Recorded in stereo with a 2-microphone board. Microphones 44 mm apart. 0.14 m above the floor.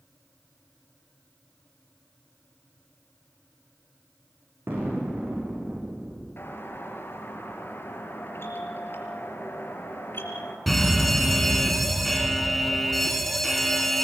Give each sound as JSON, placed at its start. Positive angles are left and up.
{"t": 4.7, "sound": "an explosion", "side_deg": -55, "distance_m": 7.5}
{"t": 6.4, "sound": "a doorbell", "side_deg": 60, "distance_m": 4.0}
{"t": 10.7, "sound": "a fire alarm", "side_deg": 5, "distance_m": 2.0}